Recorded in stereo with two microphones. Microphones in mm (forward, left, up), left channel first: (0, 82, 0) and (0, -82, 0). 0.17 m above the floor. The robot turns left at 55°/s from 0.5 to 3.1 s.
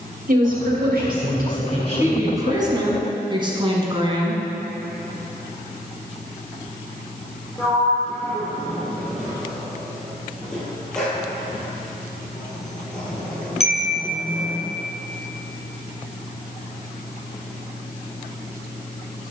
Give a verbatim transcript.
It was a precocious anticipation. "Gee, Christmas!" exclaimed Graham.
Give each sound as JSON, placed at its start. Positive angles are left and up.
{"t": 0.3, "sound": "a woman speaking", "azimuth_deg": -80, "distance_m": 3.0}
{"t": 2.0, "sound": "a woman speaking", "side_deg": -15, "distance_m": 1.6}
{"t": 7.6, "sound": "a sliding door", "side_deg": 5, "distance_m": 2.5}
{"t": 13.6, "sound": "a chime", "side_deg": 45, "distance_m": 1.3}